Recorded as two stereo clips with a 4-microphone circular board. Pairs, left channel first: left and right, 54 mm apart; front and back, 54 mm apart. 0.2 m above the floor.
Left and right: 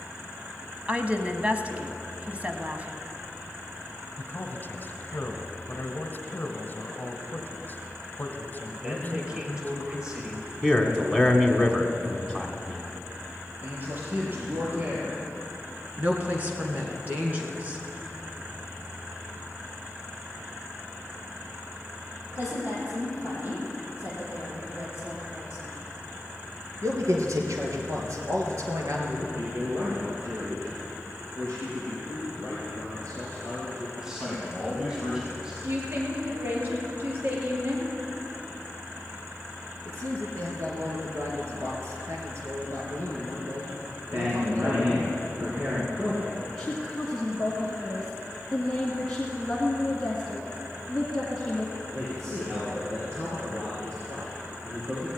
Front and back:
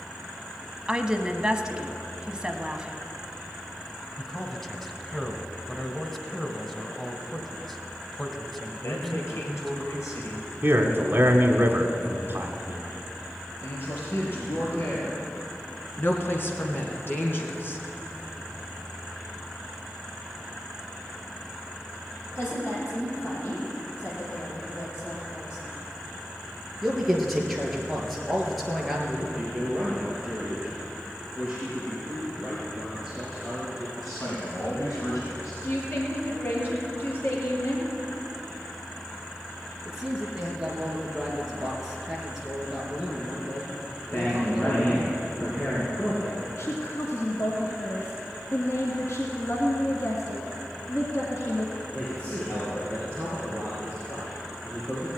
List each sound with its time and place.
0.9 s a woman speaking: 120° right, 1.1 m
4.2 s a man speaking: 85° left, 1.2 m
8.8 s a man speaking: 20° right, 4.5 m
10.6 s a man speaking: 165° right, 1.3 m
13.6 s a man speaking: 40° right, 4.5 m
16.0 s a woman speaking: 40° right, 2.0 m
22.4 s a woman speaking: 45° right, 6.5 m
26.8 s a man speaking: 90° right, 3 m
29.4 s a man speaking: 100° right, 5 m
34.0 s a man speaking: 15° right, 4.5 m
35.6 s a woman speaking: 45° right, 5 m
39.9 s a man speaking: 95° right, 3 m
44.1 s a man speaking: 45° right, 3 m
46.6 s a woman speaking: 5° left, 2 m
51.9 s a man speaking: 65° right, 4.5 m